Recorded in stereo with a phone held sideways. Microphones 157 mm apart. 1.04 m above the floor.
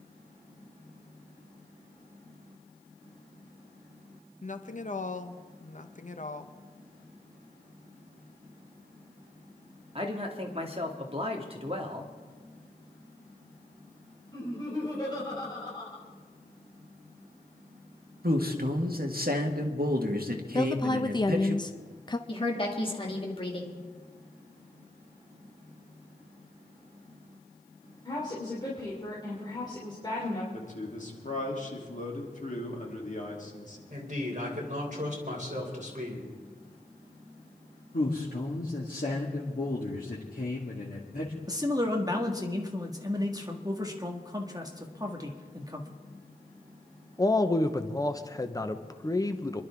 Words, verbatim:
Nothing at all, nothing at all. I do not think myself obliged to dwell. Through stones and sand and boulders that came. Fill the pie with the onions. He heard Becky's uneven breathing. Perhaps it was a good paper, and perhaps it was bad enough. But to the surprise, she floated through under the ice. Indeed, I could not trust myself to speed. Through stones and sand and boulders that came in an impetuous. A similar unbalancing influence emanates from overstrong contrasts of poverty and comfort. All would have been lost had not a brave little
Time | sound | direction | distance
4.4 | a woman speaking | 50° left (ahead or behind) | 0.9 m
9.9 | a man speaking | 35° right (ahead or behind) | 2 m
14.3 | laughter | 25° left (ahead or behind) | 5.5 m
18.2 | a man speaking | 65° right (ahead or behind) | 1.7 m
20.6 | a woman speaking | 25° left (ahead or behind) | 0.6 m
22.3 | a woman speaking | 35° left (ahead or behind) | 2.5 m
28.1 | a woman speaking | 25° left (ahead or behind) | 3 m
30.5 | a man speaking | 50° left (ahead or behind) | 3 m
33.9 | a man speaking | 45° right (ahead or behind) | 3.5 m
37.9 | a man speaking | 60° left (ahead or behind) | 1.9 m
41.5 | a man speaking | 20° right (ahead or behind) | 1.8 m
47.2 | a man speaking | 20° left (ahead or behind) | 0.9 m